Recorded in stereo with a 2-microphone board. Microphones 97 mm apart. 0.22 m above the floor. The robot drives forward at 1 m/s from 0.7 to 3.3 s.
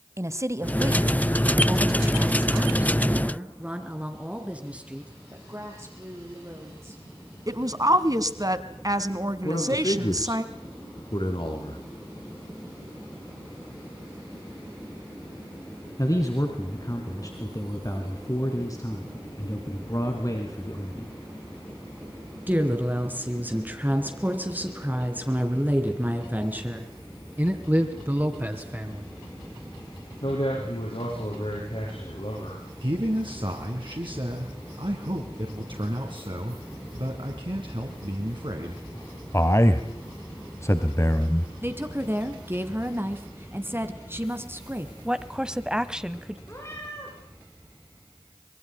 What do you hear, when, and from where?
0.2 s a woman speaking: 30° right (ahead or behind), 1.3 m; by 5.1 s 15° right (ahead or behind), 3 m
5.3 s a woman speaking: 30° right (ahead or behind), 6.5 m
7.5 s a woman speaking: 40° right (ahead or behind), 1.6 m
9.4 s a man speaking: 60° left (ahead or behind), 4 m
16.0 s a man speaking: 35° left (ahead or behind), 2.5 m
22.5 s a woman speaking: 20° right (ahead or behind), 3.5 m
27.4 s a man speaking: 25° right (ahead or behind), 2 m
30.2 s a man speaking: 70° left (ahead or behind), 8.5 m
32.8 s a man speaking: 55° right (ahead or behind), 2.5 m
39.3 s a man speaking: 30° left (ahead or behind), 1.2 m
41.6 s a woman speaking: 25° right (ahead or behind), 2 m
45.0 s a woman speaking: 10° right (ahead or behind), 1.1 m
46.5 s a cat meowing: 30° left (ahead or behind), 9 m